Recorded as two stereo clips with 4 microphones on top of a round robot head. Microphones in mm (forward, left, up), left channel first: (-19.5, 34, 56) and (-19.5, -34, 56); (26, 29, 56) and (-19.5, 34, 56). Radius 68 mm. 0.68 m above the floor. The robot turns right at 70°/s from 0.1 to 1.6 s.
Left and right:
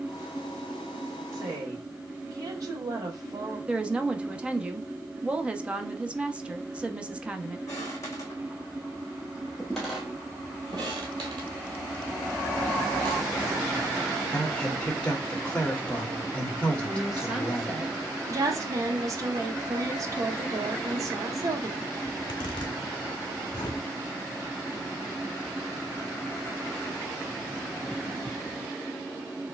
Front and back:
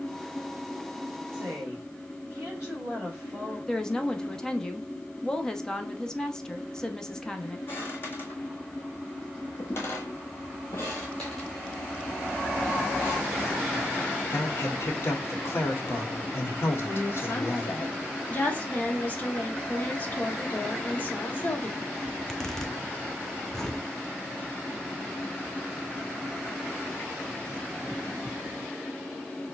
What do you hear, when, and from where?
1.3 s a woman speaking: 135° right, 1.9 m; by 3.6 s 115° right, 1.9 m
3.7 s a woman speaking: 55° right, 0.7 m
7.7 s footsteps: 40° left, 1.6 m; by 13.3 s 115° right, 1.7 m
14.3 s a man speaking: 15° left, 1.3 m
16.9 s a woman speaking: 10° right, 1.5 m
18.3 s a woman speaking: 60° right, 1.1 m
22.1 s a zipper: 75° left, 0.6 m